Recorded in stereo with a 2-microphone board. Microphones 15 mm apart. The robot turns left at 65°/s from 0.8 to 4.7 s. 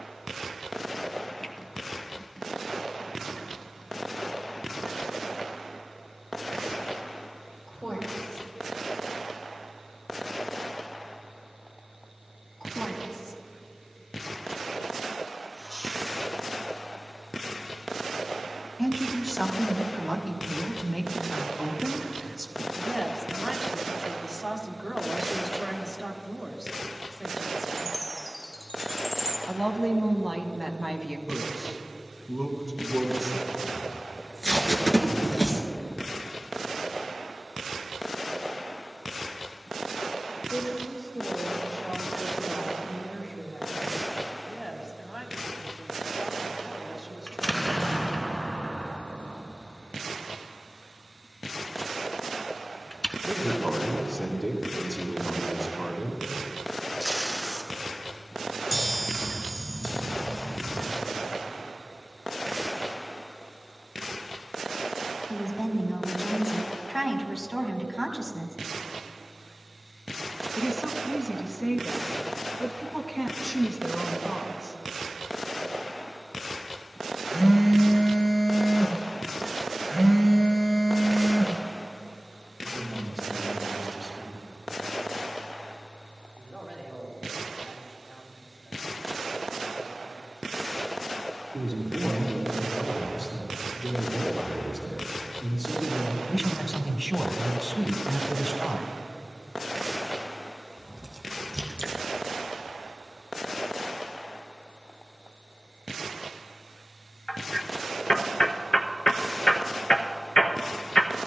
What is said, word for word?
Can't you do something with the lucky tail to make the trap open? Yes, the might should the saucy girl while she was trying to stop yours, said Johnson. A lovely moonlight met my view. Looked wonderful. Said Dick, as he went on in his garden. He was bending over Jonesy, trying to restore him to consciousness. It is so easy to say that, but people can't choose their own thoughts. He was informed by the telehouse that General Bullfire was there, and insisted that we shall have something short and sweet after the start.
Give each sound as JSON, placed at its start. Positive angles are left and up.
{"t": 1.4, "sound": "a finger snap", "side_deg": 15, "distance_m": 1.5}
{"t": 7.7, "sound": "a woman speaking", "side_deg": 55, "distance_m": 4.5}
{"t": 12.6, "sound": "a woman speaking", "side_deg": 40, "distance_m": 2.0}
{"t": 15.3, "sound": "tearing paper", "side_deg": 55, "distance_m": 5.0}
{"t": 18.8, "sound": "a woman speaking", "side_deg": 15, "distance_m": 1.2}
{"t": 22.7, "sound": "a woman speaking", "side_deg": 25, "distance_m": 1.3}
{"t": 27.8, "sound": "a chime", "side_deg": 45, "distance_m": 0.9}
{"t": 29.5, "sound": "a woman speaking", "side_deg": 0, "distance_m": 1.3}
{"t": 31.3, "sound": "a man speaking", "side_deg": 50, "distance_m": 2.5}
{"t": 34.2, "sound": "tape being pulled", "side_deg": 70, "distance_m": 1.8}
{"t": 40.5, "sound": "a woman speaking", "side_deg": 70, "distance_m": 3.5}
{"t": 44.4, "sound": "a woman speaking", "side_deg": 5, "distance_m": 1.5}
{"t": 47.3, "sound": "an explosion", "side_deg": 45, "distance_m": 0.8}
{"t": 53.2, "sound": "a man speaking", "side_deg": -35, "distance_m": 1.8}
{"t": 57.0, "sound": "tape being pulled", "side_deg": 30, "distance_m": 2.0}
{"t": 58.7, "sound": "a chime", "side_deg": 35, "distance_m": 3.0}
{"t": 65.3, "sound": "a woman speaking", "side_deg": -30, "distance_m": 1.5}
{"t": 70.6, "sound": "a woman speaking", "side_deg": 50, "distance_m": 1.6}
{"t": 77.3, "sound": "a phone buzzing", "side_deg": 55, "distance_m": 0.9}
{"t": 82.6, "sound": "a man speaking", "side_deg": 30, "distance_m": 5.0}
{"t": 86.4, "sound": "a man speaking", "side_deg": 60, "distance_m": 5.5}
{"t": 91.5, "sound": "a man speaking", "side_deg": -20, "distance_m": 2.5}
{"t": 96.3, "sound": "a man speaking", "side_deg": -15, "distance_m": 1.2}
{"t": 100.8, "sound": "a crack", "side_deg": 85, "distance_m": 1.7}
{"t": 107.3, "sound": "hammering", "side_deg": 80, "distance_m": 0.8}